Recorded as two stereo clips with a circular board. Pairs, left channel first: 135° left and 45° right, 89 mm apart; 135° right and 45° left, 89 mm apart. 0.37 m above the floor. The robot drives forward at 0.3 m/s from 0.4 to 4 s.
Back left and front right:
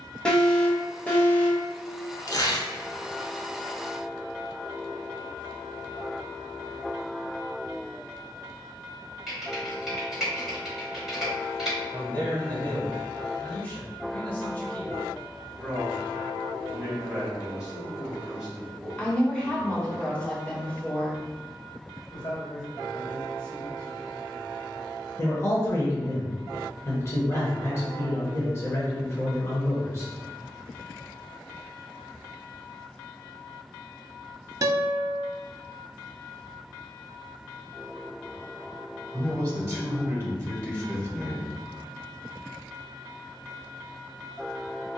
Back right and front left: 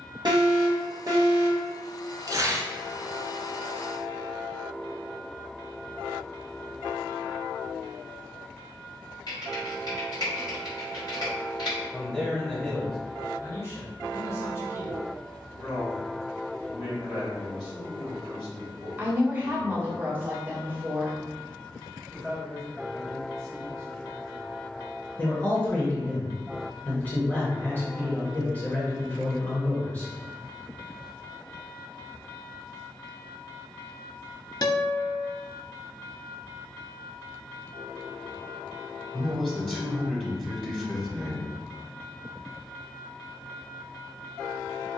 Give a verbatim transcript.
I never had Marlboros like them before. They were all created in, and the two left executed on gimmicks erected before them on rollers. Where was the two hundred fifty-fifth man?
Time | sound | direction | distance
0.2 | an alarm | 55° left | 1.1 m
2.3 | tearing paper | 90° left | 0.7 m
9.3 | typing on a keyboard | 130° right | 2.0 m
11.9 | a man speaking | 70° right | 1.1 m
13.4 | a man speaking | 165° right | 1.1 m
15.5 | a man speaking | 125° right | 1.9 m
19.0 | a woman speaking | 80° left | 1.1 m
22.1 | a man speaking | 140° left | 2.0 m
25.2 | a man speaking | 165° left | 1.0 m
34.6 | a guitar | 95° right | 0.6 m
39.1 | a man speaking | 60° right | 1.2 m